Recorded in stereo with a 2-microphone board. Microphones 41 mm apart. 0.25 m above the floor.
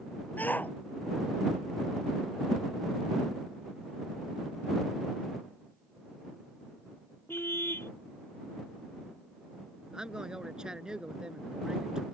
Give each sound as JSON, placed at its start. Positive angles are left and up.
{"t": 0.4, "sound": "a shout", "side_deg": 45}
{"t": 7.3, "sound": "a car horn", "side_deg": 60}
{"t": 9.9, "sound": "a man speaking", "side_deg": -15}